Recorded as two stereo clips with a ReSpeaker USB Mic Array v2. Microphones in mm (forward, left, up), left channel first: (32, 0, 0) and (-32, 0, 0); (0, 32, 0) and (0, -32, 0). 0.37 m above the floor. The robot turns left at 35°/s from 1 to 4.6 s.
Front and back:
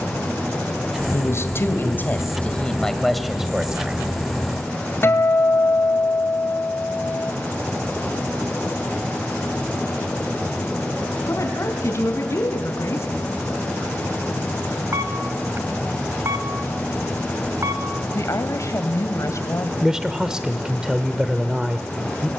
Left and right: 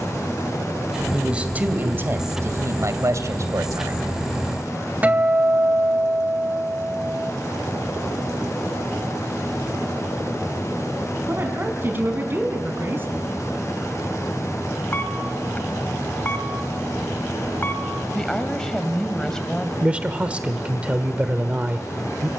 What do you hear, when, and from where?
1.1 s a man speaking: 15° right, 2.5 m; by 4.0 s 120° right, 2.5 m
5.0 s a guitar: 30° right, 2.5 m
11.3 s a woman speaking: 35° right, 4 m
14.9 s a camera shutter: 150° left, 1.4 m
18.1 s a woman speaking: 10° left, 1.7 m
19.8 s a man speaking: 115° right, 1.1 m